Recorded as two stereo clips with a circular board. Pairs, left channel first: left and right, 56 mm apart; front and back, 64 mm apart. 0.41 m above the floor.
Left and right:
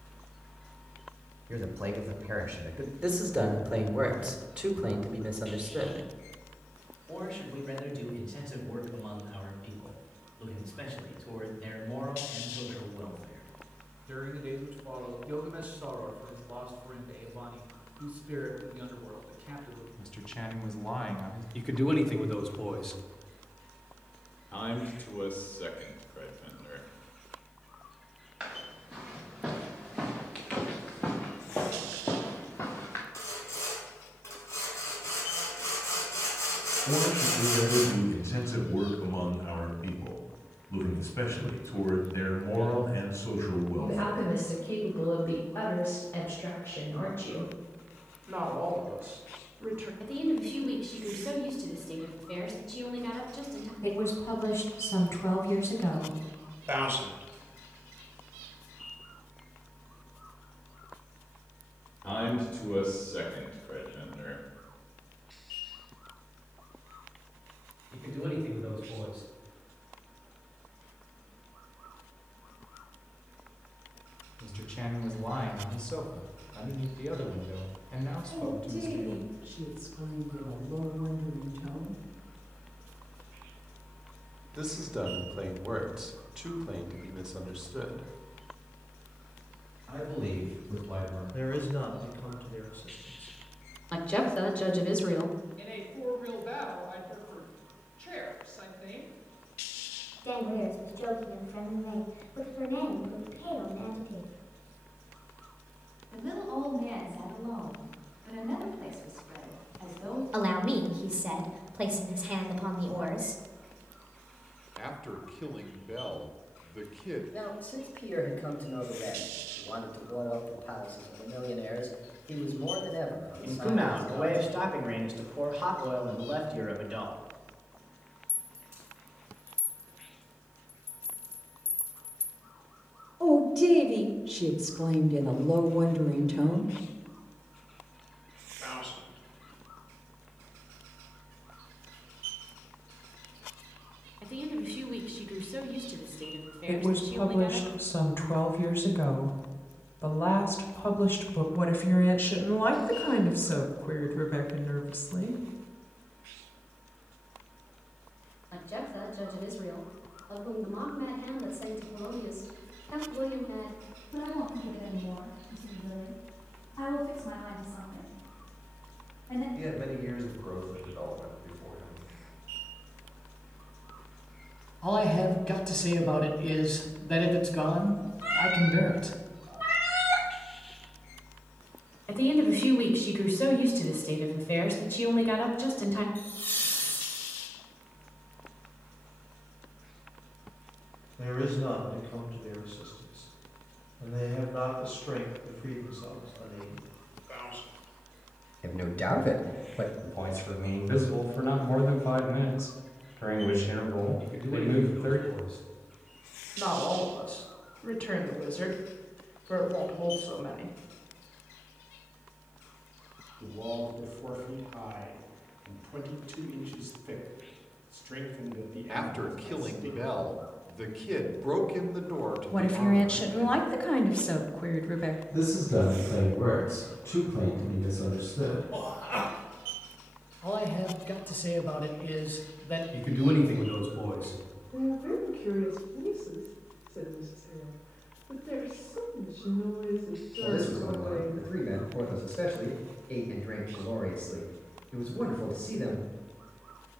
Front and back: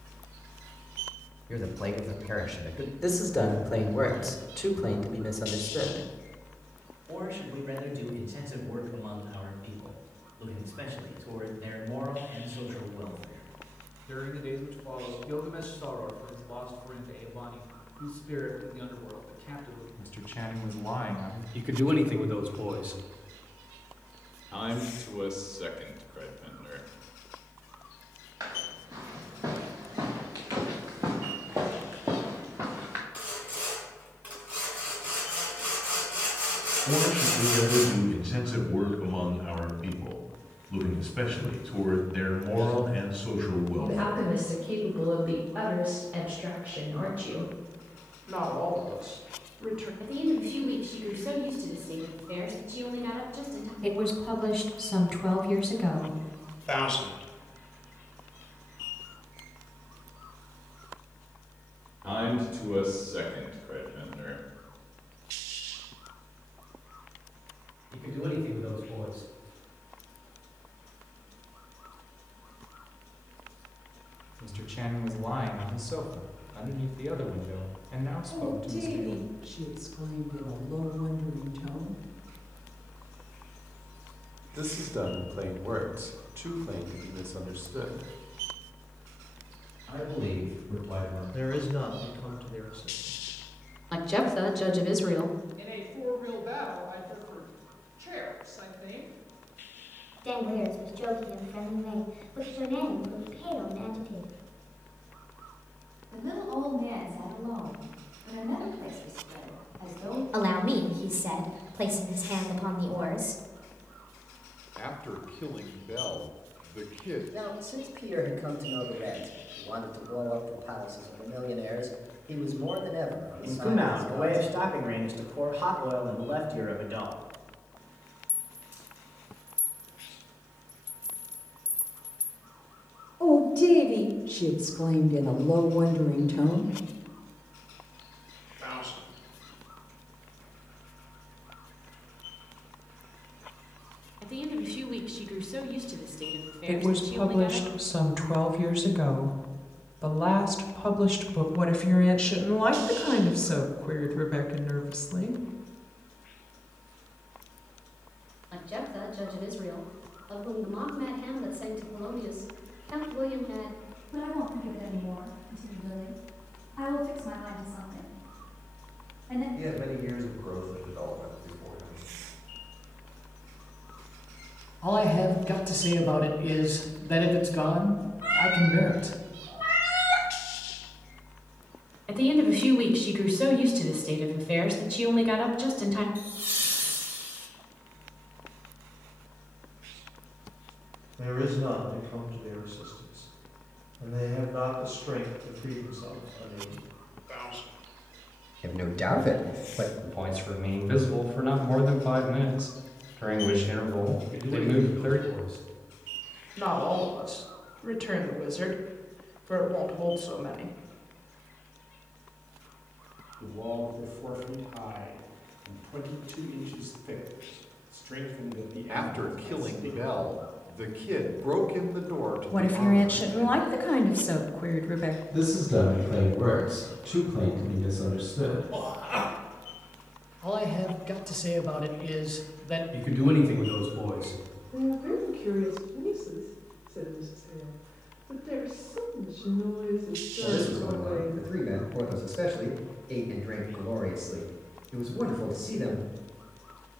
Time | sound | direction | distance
1.5 | a man speaking | 90° right | 1.2 m
3.0 | a man speaking | 90° right | 1.3 m
7.1 | a man speaking | 165° left | 1.9 m
14.1 | a man speaking | 55° right | 1.3 m
20.0 | a man speaking | 25° left | 0.8 m
21.5 | a man speaking | 165° left | 0.8 m
24.5 | a man speaking | 110° left | 0.9 m
28.4 | footsteps | 165° right | 3 m
33.1 | sawing | 120° left | 3 m
36.9 | a man speaking | 105° left | 2 m
43.8 | a woman speaking | 125° left | 1.8 m
48.3 | a woman speaking | 110° right | 1.4 m
50.0 | a woman speaking | straight behind | 1.1 m
53.8 | a woman speaking | 100° left | 1.9 m
56.7 | a man speaking | 70° right | 1.3 m
62.0 | a man speaking | 140° left | 1.6 m
67.9 | a man speaking | 150° right | 2.5 m
74.4 | a man speaking | 100° left | 1.1 m
78.3 | a woman speaking | 95° right | 1.6 m
84.5 | a man speaking | 160° right | 0.9 m
89.9 | a man speaking | 140° right | 2.5 m
91.3 | a man speaking | 65° left | 1.3 m
93.9 | a woman speaking | 85° left | 1.0 m
95.6 | a woman speaking | 160° left | 2 m
100.2 | a woman speaking | 95° left | 1.8 m
106.1 | a woman speaking | 165° right | 3 m
110.3 | a woman speaking | 145° right | 1.1 m
114.8 | a man speaking | 5° left | 0.8 m
117.3 | a man speaking | 145° left | 1.4 m
123.4 | a man speaking | 155° right | 1.4 m
128.3 | a rattle | 130° right | 0.8 m
133.2 | a woman speaking | 30° right | 0.8 m
138.6 | a man speaking | 175° left | 2.5 m
144.2 | a woman speaking | 115° right | 0.9 m
146.7 | a woman speaking | 100° left | 1.2 m
151.5 | a woman speaking | 70° left | 1.0 m
158.5 | a woman speaking | 120° left | 2 m
164.1 | a woman speaking | 110° left | 3 m
169.6 | a man speaking | 170° left | 2 m
174.8 | a man speaking | 30° left | 1.1 m
178.2 | a cat meowing | 135° right | 1.9 m
182.1 | a woman speaking | 115° left | 1.8 m
186.2 | laughter | 135° left | 1.5 m
191.2 | a man speaking | 150° left | 1.3 m
197.3 | a man speaking | 110° left | 1.6 m
198.6 | a man speaking | 70° left | 0.9 m
200.0 | a man speaking | 110° left | 2.5 m
204.2 | a man speaking | 65° left | 1.5 m
206.6 | a woman speaking | 85° left | 1.1 m
213.4 | a man speaking | 135° right | 2 m
218.9 | a man speaking | straight behind | 1.0 m
222.5 | a woman speaking | 40° left | 0.8 m
225.3 | a man speaking | 105° left | 2.5 m
228.7 | a man speaking | 110° left | 1.4 m
230.4 | a man speaking | 80° left | 0.9 m
232.9 | a man speaking | 140° left | 2.5 m
234.7 | a woman speaking | 125° left | 1.5 m
240.4 | a man speaking | 105° left | 1.4 m